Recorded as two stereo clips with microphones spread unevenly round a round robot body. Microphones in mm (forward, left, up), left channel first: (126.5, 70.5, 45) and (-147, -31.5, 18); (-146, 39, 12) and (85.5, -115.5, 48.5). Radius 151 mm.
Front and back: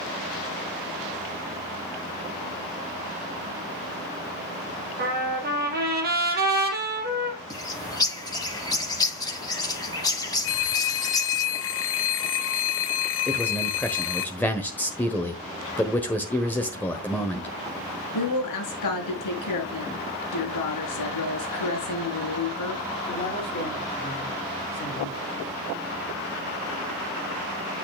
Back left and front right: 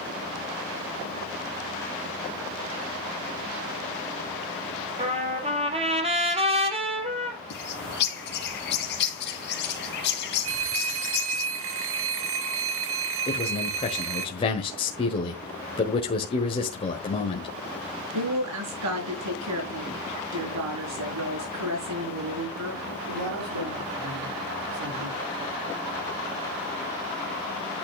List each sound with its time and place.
5.0 s a trumpet: 100° right, 2.5 m
7.5 s a bird: 100° left, 1.8 m
10.4 s a phone ringing: 5° right, 1.3 m
13.3 s a man speaking: 110° left, 1.4 m
18.1 s a woman speaking: straight ahead, 5 m
23.1 s a man speaking: 50° right, 6 m